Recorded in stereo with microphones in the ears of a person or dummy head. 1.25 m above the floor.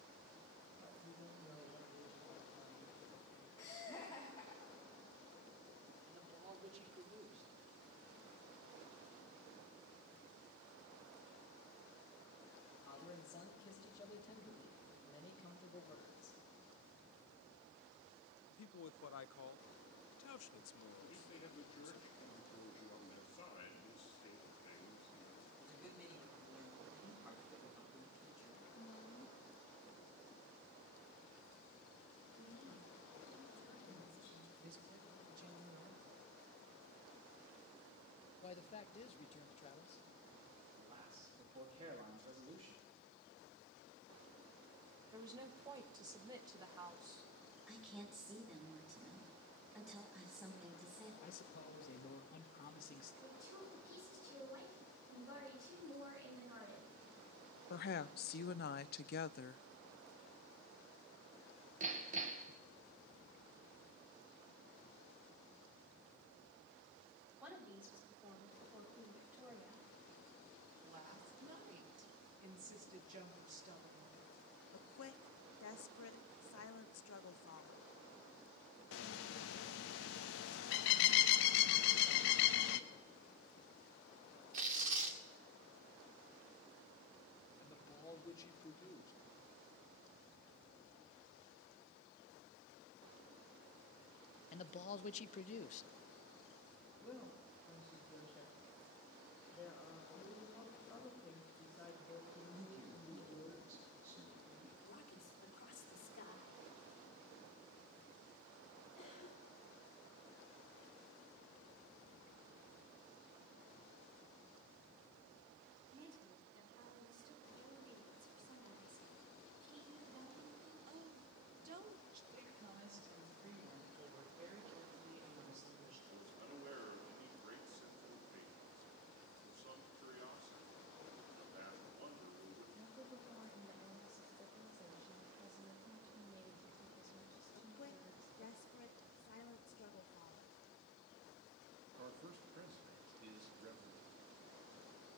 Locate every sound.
0.8 s a man speaking: 5° right (ahead or behind), 8.5 m
3.6 s laughter: 20° left (ahead or behind), 2.5 m
6.1 s a man speaking: 40° right (ahead or behind), 3.5 m
12.8 s a man speaking: 25° left (ahead or behind), 2.5 m
18.5 s a man speaking: 85° left, 0.6 m
21.0 s a man speaking: 30° left (ahead or behind), 3 m
25.6 s a man speaking: 5° right (ahead or behind), 5.5 m
28.8 s a woman speaking: 30° left (ahead or behind), 1.1 m
32.3 s a woman speaking: 45° left (ahead or behind), 7 m
34.6 s a man speaking: 55° right (ahead or behind), 5 m
38.4 s a man speaking: 35° left (ahead or behind), 0.8 m
40.8 s a man speaking: 35° right (ahead or behind), 2.5 m
45.1 s a woman speaking: 20° right (ahead or behind), 1.5 m
47.7 s a woman speaking: 10° right (ahead or behind), 3.5 m
51.2 s a man speaking: 55° left (ahead or behind), 1.5 m
53.2 s a woman speaking: 15° right (ahead or behind), 9 m
57.7 s a woman speaking: 45° left (ahead or behind), 0.6 m
61.8 s hammering: 40° right (ahead or behind), 0.9 m
67.4 s a woman speaking: 10° right (ahead or behind), 5.5 m
70.8 s a woman speaking: 45° right (ahead or behind), 2 m
74.7 s a woman speaking: 75° left (ahead or behind), 0.9 m
78.9 s a bird: 70° left (ahead or behind), 0.8 m
84.5 s tearing paper: 45° right (ahead or behind), 1.5 m
87.6 s a man speaking: 20° left (ahead or behind), 1.8 m
94.5 s a man speaking: 45° left (ahead or behind), 0.7 m
97.0 s a woman speaking: 5° left (ahead or behind), 3 m
102.5 s a man speaking: 50° right (ahead or behind), 5.5 m
104.8 s a woman speaking: 60° left (ahead or behind), 3.5 m
109.0 s a cough: 35° left (ahead or behind), 9 m
115.9 s a woman speaking: 85° right, 8.5 m
120.9 s a woman speaking: 50° right (ahead or behind), 2.5 m
122.3 s a woman speaking: 45° right (ahead or behind), 3.5 m
126.1 s a man speaking: 60° right (ahead or behind), 3.5 m
132.8 s a woman speaking: 15° right (ahead or behind), 2 m
137.5 s a woman speaking: 50° left (ahead or behind), 1.1 m
142.0 s a man speaking: 55° right (ahead or behind), 1.7 m